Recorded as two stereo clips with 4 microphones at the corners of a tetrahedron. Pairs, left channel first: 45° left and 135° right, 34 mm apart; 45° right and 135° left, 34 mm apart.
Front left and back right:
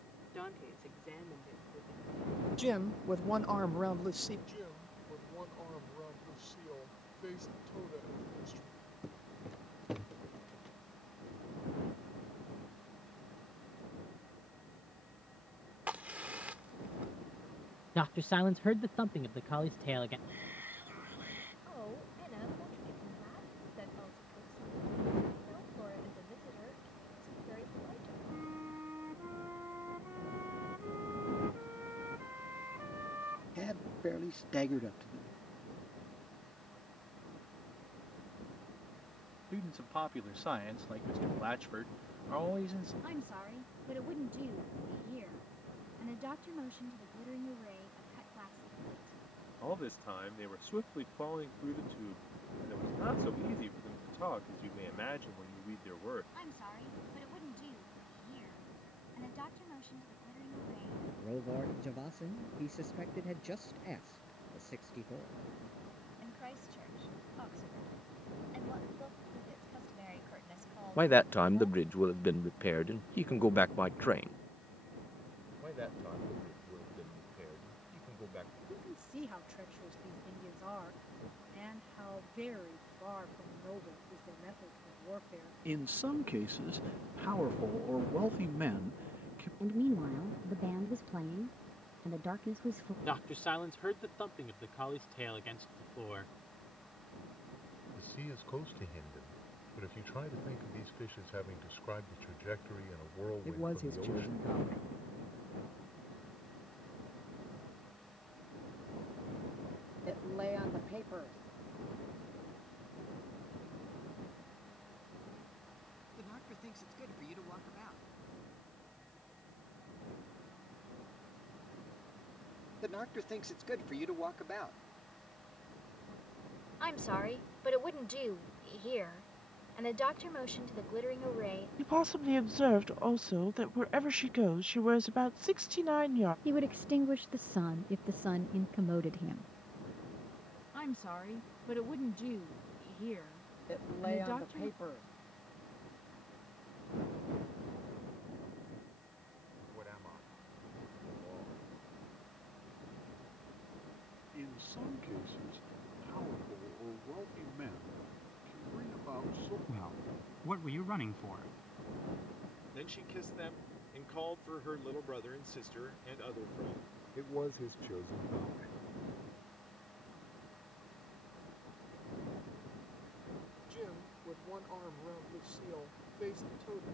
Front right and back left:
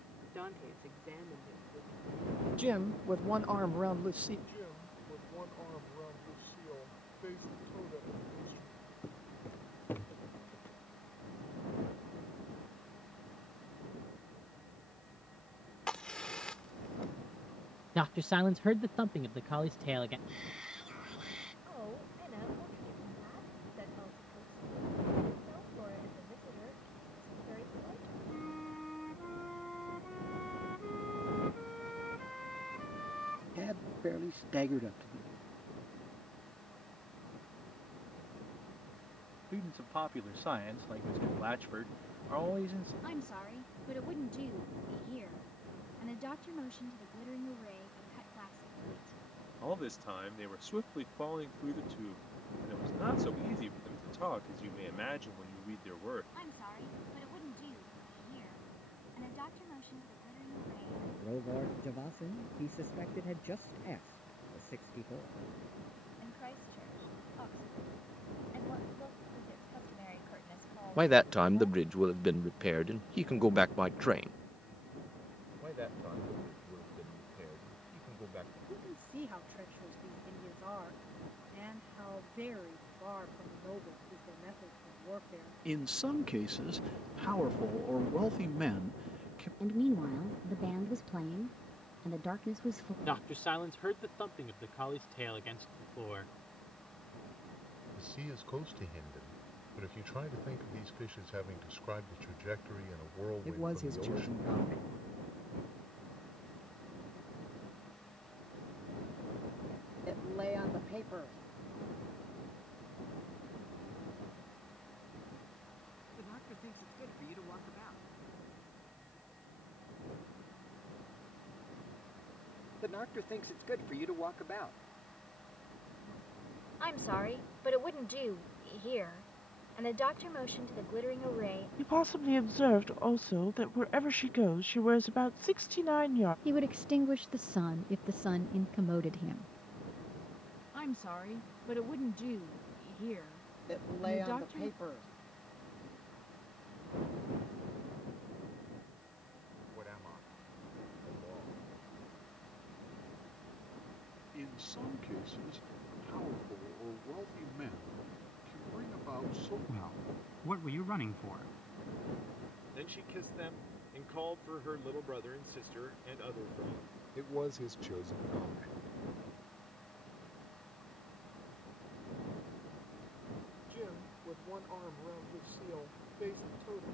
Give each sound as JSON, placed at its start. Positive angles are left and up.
{"t": 0.3, "sound": "a woman speaking", "azimuth_deg": 105}
{"t": 2.6, "sound": "a woman speaking", "azimuth_deg": 135}
{"t": 4.5, "sound": "a woman speaking", "azimuth_deg": -40}
{"t": 9.0, "sound": "footsteps", "azimuth_deg": -55}
{"t": 15.9, "sound": "a crack", "azimuth_deg": -105}
{"t": 17.9, "sound": "a man speaking", "azimuth_deg": 75}
{"t": 20.3, "sound": "a shout", "azimuth_deg": -160}
{"t": 21.6, "sound": "a woman speaking", "azimuth_deg": 105}
{"t": 28.3, "sound": "a flute", "azimuth_deg": -135}
{"t": 33.5, "sound": "a man speaking", "azimuth_deg": 105}
{"t": 39.5, "sound": "a man speaking", "azimuth_deg": 160}
{"t": 43.0, "sound": "a woman speaking", "azimuth_deg": -105}
{"t": 49.6, "sound": "a man speaking", "azimuth_deg": 40}
{"t": 56.3, "sound": "a woman speaking", "azimuth_deg": -10}
{"t": 61.2, "sound": "a man speaking", "azimuth_deg": -40}
{"t": 66.2, "sound": "a woman speaking", "azimuth_deg": -65}
{"t": 71.0, "sound": "a man speaking", "azimuth_deg": 60}
{"t": 75.6, "sound": "a man speaking", "azimuth_deg": 165}
{"t": 78.7, "sound": "a woman speaking", "azimuth_deg": 160}
{"t": 85.7, "sound": "a man speaking", "azimuth_deg": -160}
{"t": 89.6, "sound": "a woman speaking", "azimuth_deg": -155}
{"t": 93.0, "sound": "a man speaking", "azimuth_deg": -5}
{"t": 98.0, "sound": "a man speaking", "azimuth_deg": 80}
{"t": 103.5, "sound": "a man speaking", "azimuth_deg": 70}
{"t": 110.1, "sound": "a woman speaking", "azimuth_deg": 180}
{"t": 116.2, "sound": "a man speaking", "azimuth_deg": -40}
{"t": 122.8, "sound": "a man speaking", "azimuth_deg": -35}
{"t": 126.8, "sound": "a woman speaking", "azimuth_deg": -15}
{"t": 131.8, "sound": "a woman speaking", "azimuth_deg": -80}
{"t": 136.4, "sound": "a woman speaking", "azimuth_deg": -175}
{"t": 140.7, "sound": "a woman speaking", "azimuth_deg": -5}
{"t": 143.7, "sound": "a woman speaking", "azimuth_deg": 30}
{"t": 149.7, "sound": "a man speaking", "azimuth_deg": -170}
{"t": 154.3, "sound": "a man speaking", "azimuth_deg": -160}
{"t": 159.7, "sound": "a man speaking", "azimuth_deg": -20}
{"t": 162.7, "sound": "a man speaking", "azimuth_deg": 100}
{"t": 167.2, "sound": "a man speaking", "azimuth_deg": 50}
{"t": 173.7, "sound": "a woman speaking", "azimuth_deg": 160}